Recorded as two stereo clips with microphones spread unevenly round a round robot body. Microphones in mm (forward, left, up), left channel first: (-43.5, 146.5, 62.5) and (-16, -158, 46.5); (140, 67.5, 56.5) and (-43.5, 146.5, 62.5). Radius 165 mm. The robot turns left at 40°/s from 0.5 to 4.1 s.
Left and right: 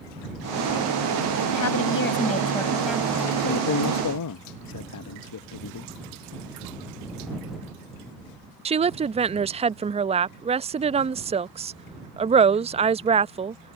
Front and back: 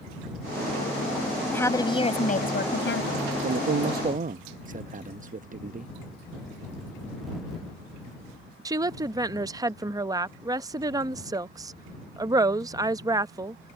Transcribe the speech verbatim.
Habit of years made us work with that. Anything must go wrong, said Adams with dignity. She lifted Ventnor's head from her lap, rested it on the silks, arose, eyes wrathful,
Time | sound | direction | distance
1.5 | a woman speaking | 60° left | ?
3.4 | a man speaking | 140° left | ?
8.7 | a woman speaking | 140° right | ?